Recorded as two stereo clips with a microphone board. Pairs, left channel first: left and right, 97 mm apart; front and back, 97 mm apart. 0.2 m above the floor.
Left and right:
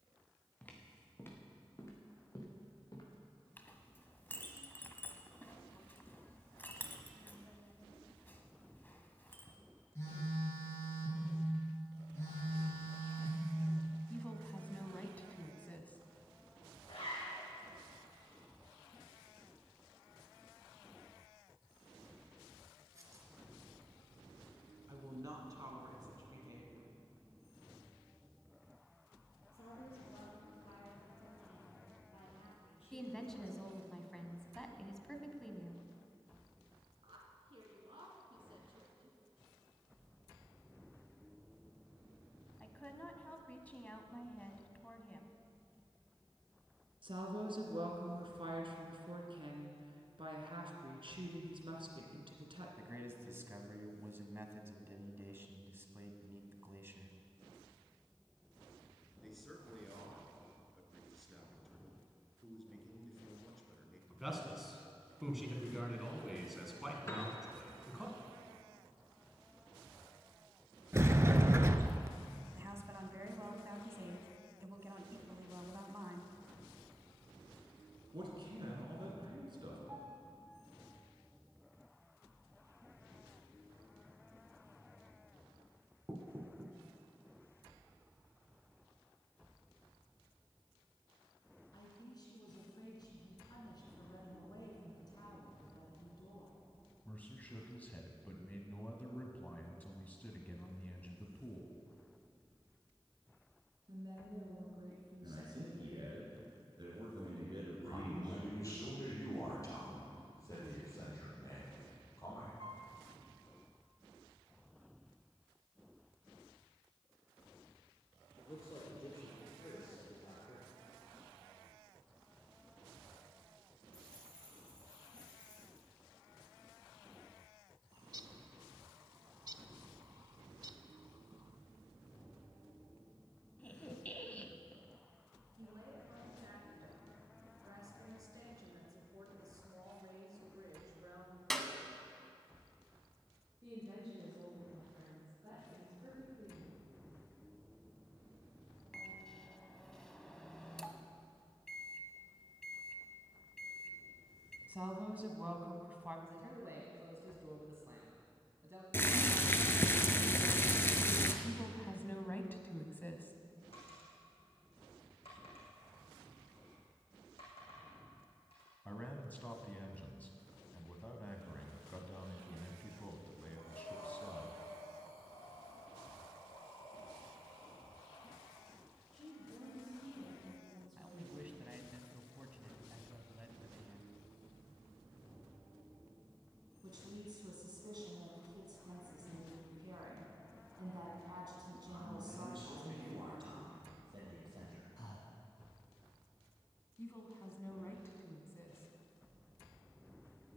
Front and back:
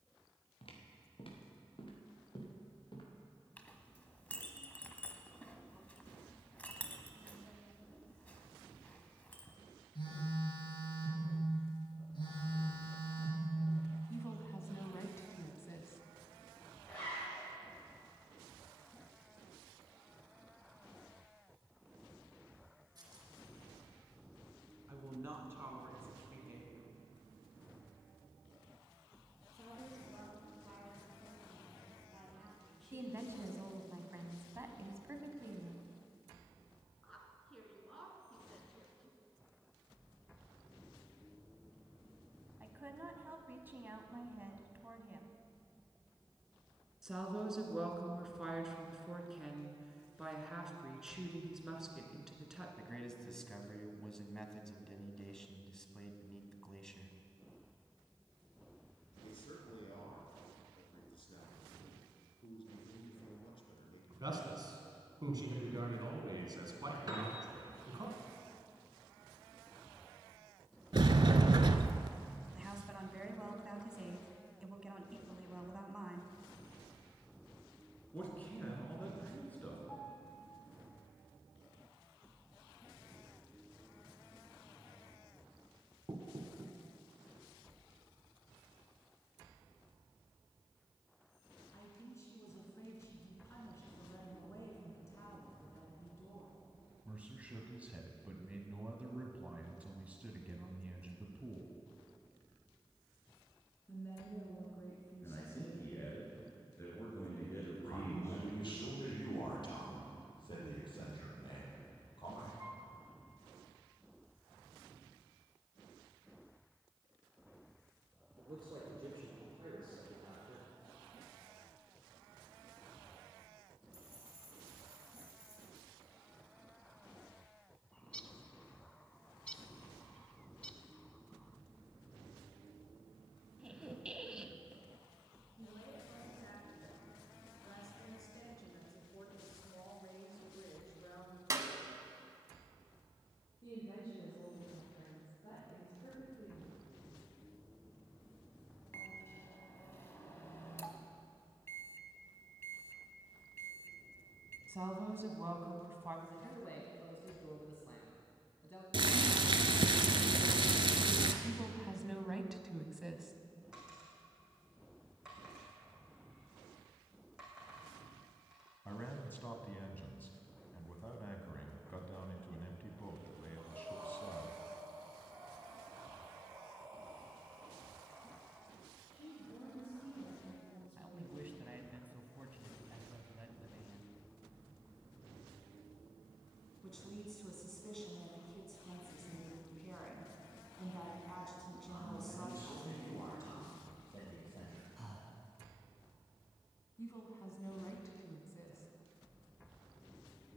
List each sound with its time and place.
0.6 s footsteps: 15° left, 2.5 m; by 3.0 s 40° left, 3 m
3.6 s a clink: 55° left, 1.0 m
9.9 s a phone buzzing: 30° left, 3.5 m
14.1 s a woman speaking: 30° left, 1.1 m
16.9 s a zipper: 65° left, 4.5 m
22.9 s tearing paper: 140° right, 3 m
24.9 s a woman speaking: 125° right, 1.6 m
29.5 s a woman speaking: 90° left, 4.5 m
32.9 s a woman speaking: 170° left, 1.1 m
37.0 s a woman speaking: 80° right, 1.9 m
42.6 s a woman speaking: 145° left, 1.1 m
47.0 s a woman speaking: 95° right, 1.9 m
52.8 s a man speaking: 75° right, 1.2 m
59.2 s a man speaking: straight ahead, 2.5 m
64.1 s a man speaking: 175° right, 2 m
67.1 s a piano: 145° left, 2.5 m
70.9 s a sliding door: 150° right, 0.5 m
72.5 s a woman speaking: 105° right, 1.2 m
78.1 s a man speaking: 70° right, 3 m
79.9 s a piano: 45° right, 2 m
86.1 s knocking: 155° right, 1.2 m
91.7 s a man speaking: 55° left, 2.5 m
97.0 s a man speaking: 135° left, 1.0 m
103.9 s a woman speaking: 60° right, 2.5 m
105.2 s a man speaking: 55° right, 3 m
107.8 s a man speaking: 35° left, 5 m
112.6 s a piano: 120° right, 3 m
118.4 s a man speaking: 140° left, 3 m
123.9 s keys jangling: 10° left, 6 m
127.9 s a bird: 75° right, 0.5 m
133.6 s a squeak: 120° left, 0.7 m
135.6 s a woman speaking: 45° right, 3 m
141.5 s a clap: 175° left, 0.9 m
143.6 s a woman speaking: 30° right, 4 m
148.9 s a microwave: 15° left, 0.8 m
154.7 s a woman speaking: 145° right, 1.2 m
156.3 s a man speaking: 50° right, 1.5 m
158.9 s boiling: 155° left, 0.8 m
161.4 s a woman speaking: 105° left, 1.0 m
163.7 s a dropped coin: 100° left, 3.5 m
168.8 s a man speaking: 40° left, 1.0 m
173.6 s breathing: 110° left, 2.5 m
179.1 s a woman speaking: straight ahead, 5.5 m
181.0 s a man speaking: 140° right, 1.0 m
186.8 s a woman speaking: 85° right, 1.9 m
191.9 s a man speaking: 50° right, 5.5 m
195.0 s breathing: 90° left, 1.6 m
197.0 s a woman speaking: 40° left, 1.6 m